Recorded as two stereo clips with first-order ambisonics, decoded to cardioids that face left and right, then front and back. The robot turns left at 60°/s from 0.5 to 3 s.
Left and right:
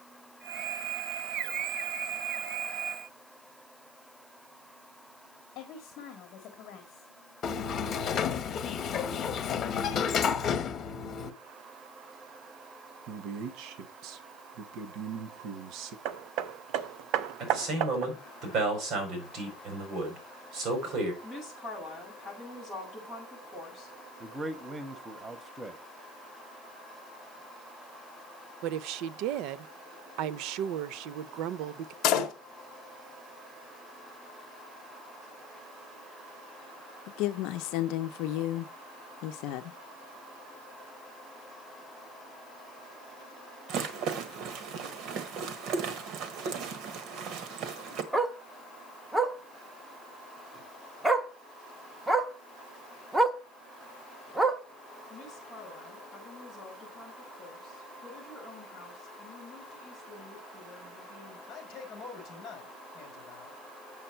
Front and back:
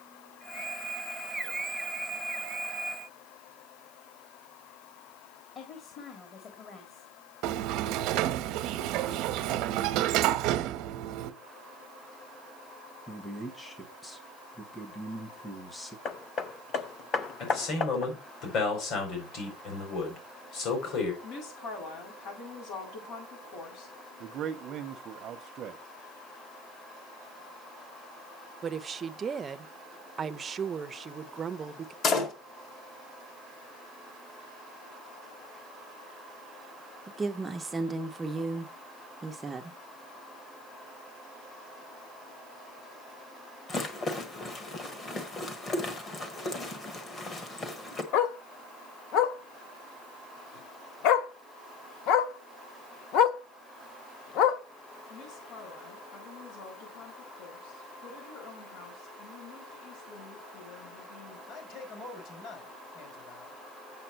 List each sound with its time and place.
5.5 s a woman speaking: 55° left, 1.7 m
7.4 s a sliding door: 150° left, 0.8 m
13.1 s a man speaking: 80° right, 1.2 m
16.1 s hammering: 60° right, 0.9 m
17.4 s a man speaking: 40° right, 5 m
21.2 s a woman speaking: 5° left, 7 m
24.2 s a man speaking: 160° right, 0.9 m
28.6 s a woman speaking: 110° right, 0.5 m
32.0 s a door slam: 55° left, 1.7 m
37.1 s a woman speaking: 100° left, 0.6 m
43.7 s a rattle: 60° right, 1.4 m
48.1 s a dog barking: 5° right, 0.8 m
55.1 s a woman speaking: 10° left, 6 m
61.5 s a man speaking: 40° left, 4.5 m